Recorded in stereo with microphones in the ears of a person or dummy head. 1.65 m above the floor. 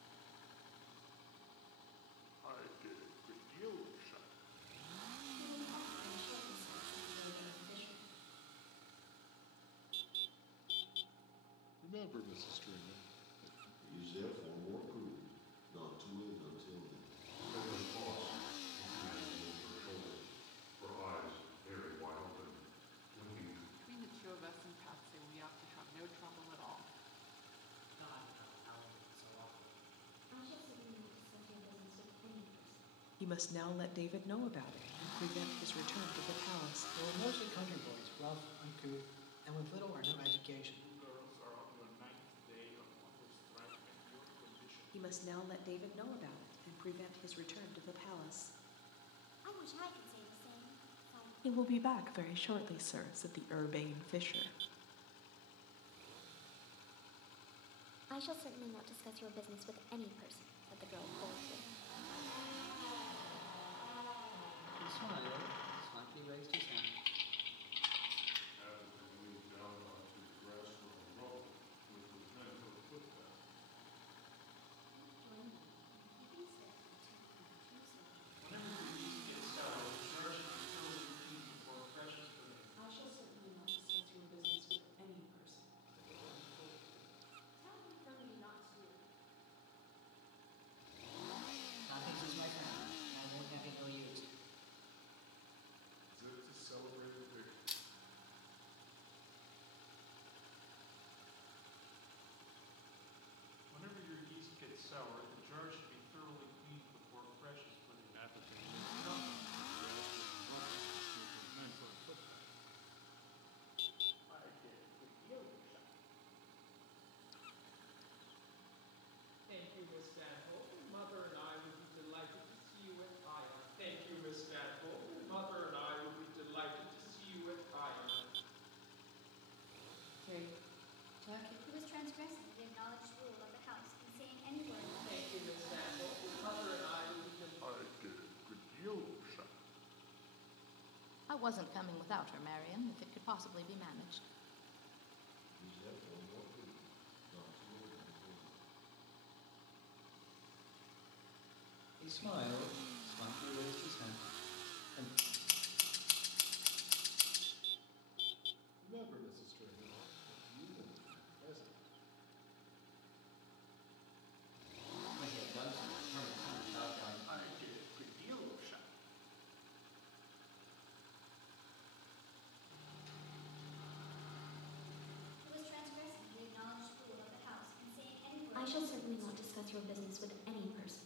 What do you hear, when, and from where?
2.4 s a man speaking: 50° left (ahead or behind), 0.9 m
5.4 s a woman speaking: 85° right, 1.6 m
11.8 s a man speaking: 45° left (ahead or behind), 0.5 m
13.8 s a man speaking: 20° right (ahead or behind), 2.5 m
17.4 s a man speaking: 10° left (ahead or behind), 3.5 m
23.7 s a woman speaking: centre (ahead or behind), 0.6 m
28.0 s a man speaking: 85° right, 2 m
30.3 s a woman speaking: 60° right (ahead or behind), 1.5 m
33.2 s a woman speaking: 55° left (ahead or behind), 0.6 m
37.0 s a man speaking: 60° left (ahead or behind), 1.0 m
40.7 s a woman speaking: 10° left (ahead or behind), 2 m
44.9 s a woman speaking: 55° left (ahead or behind), 0.9 m
49.4 s a woman speaking: 60° left (ahead or behind), 0.9 m
51.4 s a woman speaking: 60° left (ahead or behind), 0.6 m
58.1 s a woman speaking: 5° left (ahead or behind), 0.5 m
62.1 s a squeak: 5° left (ahead or behind), 2 m
64.8 s a man speaking: 20° right (ahead or behind), 1.0 m
66.5 s typing on a keyboard: 20° left (ahead or behind), 0.7 m
68.6 s a man speaking: 20° left (ahead or behind), 3.5 m
74.9 s a woman speaking: 80° right, 2.5 m
78.4 s a man speaking: 30° right (ahead or behind), 3.5 m
82.8 s a woman speaking: 40° right (ahead or behind), 3.5 m
87.6 s a woman speaking: 10° left (ahead or behind), 2.5 m
91.9 s a man speaking: 60° right (ahead or behind), 1.2 m
96.1 s a man speaking: 50° right (ahead or behind), 1.2 m
97.7 s a camera shutter: centre (ahead or behind), 0.8 m
103.7 s a man speaking: 15° right (ahead or behind), 1.8 m
108.1 s a man speaking: 80° right, 0.5 m
114.3 s a man speaking: 25° left (ahead or behind), 1.1 m
119.5 s a woman speaking: 65° right (ahead or behind), 1.0 m
123.8 s a woman speaking: 45° right (ahead or behind), 3.5 m
130.2 s a woman speaking: 30° right (ahead or behind), 1.4 m
131.7 s a woman speaking: 45° left (ahead or behind), 1.3 m
135.0 s a woman speaking: 15° right (ahead or behind), 3 m
137.6 s a man speaking: 10° right (ahead or behind), 0.9 m
141.3 s a woman speaking: 65° left (ahead or behind), 0.5 m
145.5 s a man speaking: 25° left (ahead or behind), 2 m
152.0 s a man speaking: 55° left (ahead or behind), 0.9 m
155.2 s scissors: 45° left (ahead or behind), 0.7 m
158.8 s a man speaking: 55° right (ahead or behind), 1.4 m
165.2 s a man speaking: 35° left (ahead or behind), 2.5 m
167.3 s a man speaking: 80° right, 1.2 m
172.7 s a microwave: 45° left (ahead or behind), 1.0 m
175.4 s a woman speaking: 30° right (ahead or behind), 2.5 m
178.6 s a woman speaking: 35° left (ahead or behind), 1.6 m